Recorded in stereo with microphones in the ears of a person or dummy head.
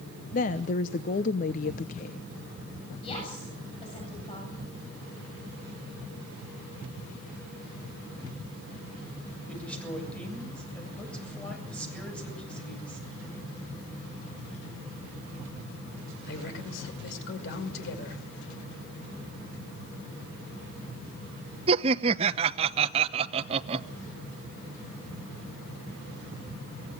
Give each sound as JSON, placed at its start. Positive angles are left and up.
{"t": 0.3, "sound": "a woman speaking", "side_deg": 45, "distance_m": 0.9}
{"t": 3.0, "sound": "a woman speaking", "side_deg": 35, "distance_m": 7.5}
{"t": 9.5, "sound": "a woman speaking", "side_deg": 10, "distance_m": 7.5}
{"t": 16.3, "sound": "a woman speaking", "side_deg": 70, "distance_m": 5.5}
{"t": 21.7, "sound": "laughter", "side_deg": -30, "distance_m": 1.0}